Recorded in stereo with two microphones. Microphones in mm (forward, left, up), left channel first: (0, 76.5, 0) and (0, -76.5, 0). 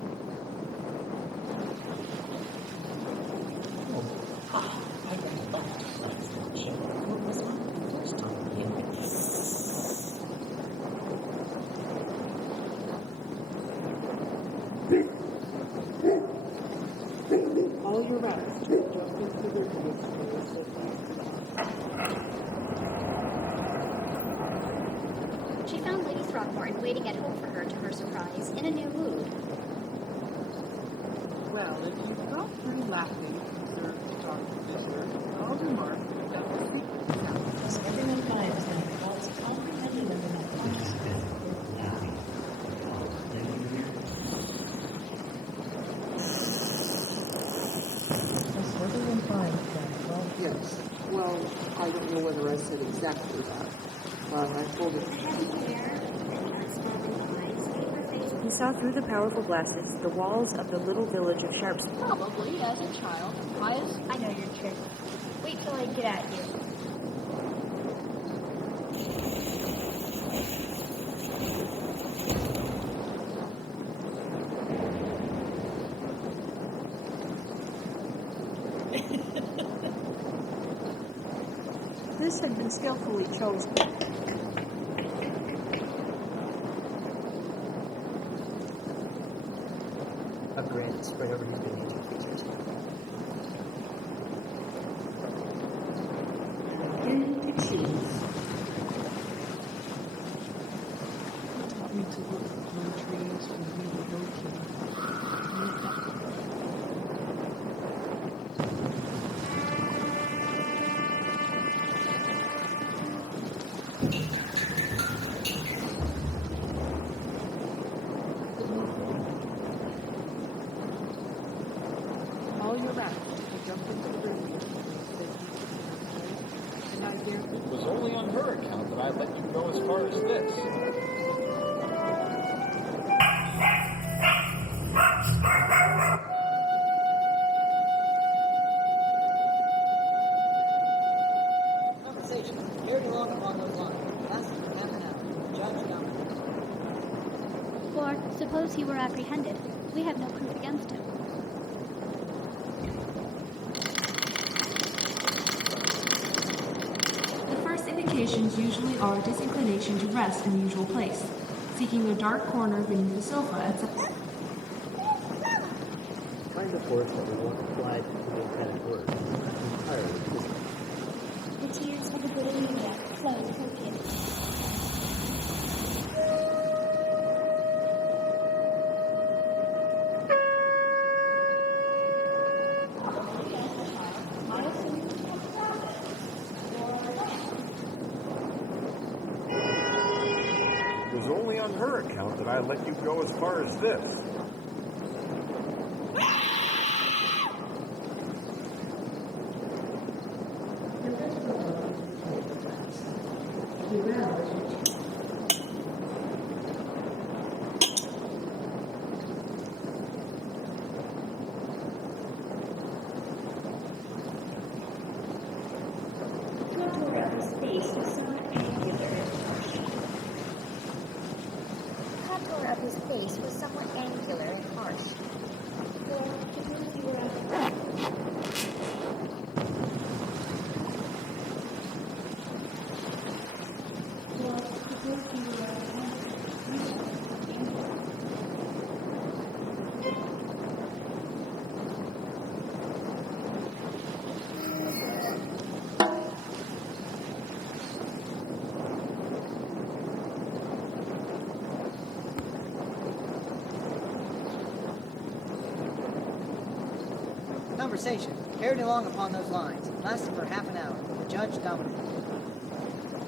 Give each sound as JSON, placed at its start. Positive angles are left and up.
{"t": 3.9, "sound": "a woman speaking", "side_deg": -45, "distance_m": 3.0}
{"t": 8.9, "sound": "a hiss", "side_deg": 45, "distance_m": 0.8}
{"t": 14.9, "sound": "a dog barking", "side_deg": 80, "distance_m": 2.0}
{"t": 17.8, "sound": "a woman speaking", "side_deg": 40, "distance_m": 0.9}
{"t": 21.6, "sound": "a sliding door", "side_deg": -15, "distance_m": 3.0}
{"t": 25.7, "sound": "a woman speaking", "side_deg": 5, "distance_m": 1.8}
{"t": 31.5, "sound": "a woman speaking", "side_deg": -30, "distance_m": 0.8}
{"t": 37.6, "sound": "a woman speaking", "side_deg": -65, "distance_m": 2.5}
{"t": 40.5, "sound": "a man speaking", "side_deg": 65, "distance_m": 9.0}
{"t": 44.1, "sound": "breathing", "side_deg": -40, "distance_m": 5.5}
{"t": 46.2, "sound": "a cupboard door", "side_deg": 20, "distance_m": 2.5}
{"t": 48.5, "sound": "a woman speaking", "side_deg": 30, "distance_m": 2.5}
{"t": 50.4, "sound": "a woman speaking", "side_deg": -30, "distance_m": 1.3}
{"t": 55.1, "sound": "a woman speaking", "side_deg": 75, "distance_m": 4.5}
{"t": 58.4, "sound": "a woman speaking", "side_deg": -15, "distance_m": 0.8}
{"t": 62.0, "sound": "a woman speaking", "side_deg": 35, "distance_m": 0.9}
{"t": 64.1, "sound": "a woman speaking", "side_deg": 10, "distance_m": 2.0}
{"t": 68.9, "sound": "crumpling", "side_deg": -45, "distance_m": 3.0}
{"t": 74.7, "sound": "an explosion", "side_deg": 10, "distance_m": 8.5}
{"t": 78.9, "sound": "a giggle", "side_deg": -50, "distance_m": 0.7}
{"t": 82.2, "sound": "a woman speaking", "side_deg": 20, "distance_m": 0.7}
{"t": 83.8, "sound": "running footsteps", "side_deg": 50, "distance_m": 0.7}
{"t": 90.5, "sound": "a man speaking", "side_deg": 25, "distance_m": 1.3}
{"t": 96.7, "sound": "a woman speaking", "side_deg": -55, "distance_m": 8.0}
{"t": 101.5, "sound": "a woman speaking", "side_deg": 5, "distance_m": 1.1}
{"t": 104.9, "sound": "an alarm", "side_deg": -30, "distance_m": 6.5}
{"t": 109.4, "sound": "a trumpet", "side_deg": 80, "distance_m": 3.5}
{"t": 114.0, "sound": "dripping", "side_deg": -45, "distance_m": 1.8}
{"t": 116.0, "sound": "a thud", "side_deg": -80, "distance_m": 1.8}
{"t": 118.6, "sound": "a man speaking", "side_deg": -30, "distance_m": 8.0}
{"t": 122.6, "sound": "a woman speaking", "side_deg": 30, "distance_m": 1.1}
{"t": 127.5, "sound": "a man speaking", "side_deg": 40, "distance_m": 2.0}
{"t": 129.7, "sound": "a flute", "side_deg": 70, "distance_m": 7.0}
{"t": 133.2, "sound": "a dog barking", "side_deg": -65, "distance_m": 0.8}
{"t": 136.3, "sound": "a flute", "side_deg": -30, "distance_m": 0.7}
{"t": 142.0, "sound": "a man speaking", "side_deg": -45, "distance_m": 1.7}
{"t": 147.9, "sound": "a woman speaking", "side_deg": 5, "distance_m": 0.6}
{"t": 152.8, "sound": "ticking", "side_deg": -5, "distance_m": 3.5}
{"t": 157.5, "sound": "a woman speaking", "side_deg": 0, "distance_m": 4.0}
{"t": 164.0, "sound": "a child speaking", "side_deg": -50, "distance_m": 1.0}
{"t": 166.4, "sound": "a man speaking", "side_deg": 50, "distance_m": 1.0}
{"t": 171.6, "sound": "a woman speaking", "side_deg": -45, "distance_m": 3.5}
{"t": 174.0, "sound": "ticking", "side_deg": 45, "distance_m": 3.5}
{"t": 176.1, "sound": "a flute", "side_deg": -90, "distance_m": 8.5}
{"t": 180.3, "sound": "a trumpet", "side_deg": -80, "distance_m": 0.5}
{"t": 183.0, "sound": "a woman speaking", "side_deg": 50, "distance_m": 3.0}
{"t": 189.5, "sound": "a car horn", "side_deg": -65, "distance_m": 6.5}
{"t": 190.9, "sound": "a man speaking", "side_deg": 15, "distance_m": 1.0}
{"t": 196.1, "sound": "a scream", "side_deg": 50, "distance_m": 1.2}
{"t": 201.0, "sound": "a woman speaking", "side_deg": 0, "distance_m": 9.5}
{"t": 204.8, "sound": "a crack", "side_deg": -50, "distance_m": 0.6}
{"t": 216.6, "sound": "a woman speaking", "side_deg": -50, "distance_m": 9.0}
{"t": 222.1, "sound": "a woman speaking", "side_deg": 30, "distance_m": 2.5}
{"t": 226.1, "sound": "a woman speaking", "side_deg": 60, "distance_m": 2.0}
{"t": 227.5, "sound": "a zipper", "side_deg": 0, "distance_m": 0.5}
{"t": 234.4, "sound": "a woman speaking", "side_deg": -40, "distance_m": 6.0}
{"t": 240.0, "sound": "a violin", "side_deg": 70, "distance_m": 1.5}
{"t": 244.5, "sound": "a squeak", "side_deg": 70, "distance_m": 2.0}
{"t": 246.0, "sound": "a snare drum", "side_deg": -30, "distance_m": 0.9}
{"t": 252.4, "sound": "tapping", "side_deg": 70, "distance_m": 0.7}
{"t": 257.8, "sound": "a man speaking", "side_deg": 0, "distance_m": 1.2}